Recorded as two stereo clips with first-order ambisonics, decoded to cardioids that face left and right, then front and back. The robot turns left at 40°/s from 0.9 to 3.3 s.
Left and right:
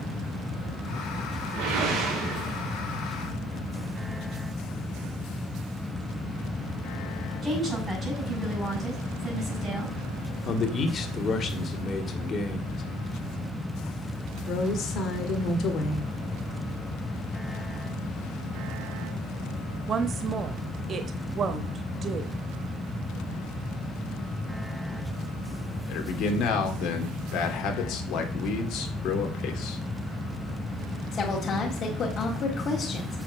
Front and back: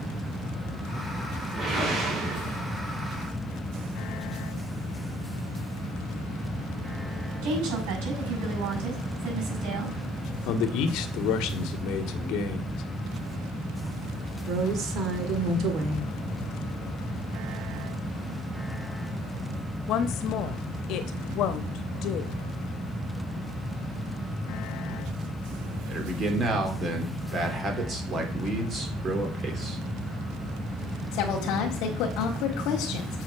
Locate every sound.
1.5 s a whoosh: 110° right, 3.5 m; by 3.1 s 170° right, 3.5 m
7.4 s a woman speaking: 175° right, 7 m
10.4 s a man speaking: 30° left, 1.5 m
14.5 s a woman speaking: 135° left, 2.0 m
19.9 s a woman speaking: 30° right, 0.9 m
25.9 s a man speaking: 120° left, 2.5 m
31.1 s a woman speaking: 25° left, 1.8 m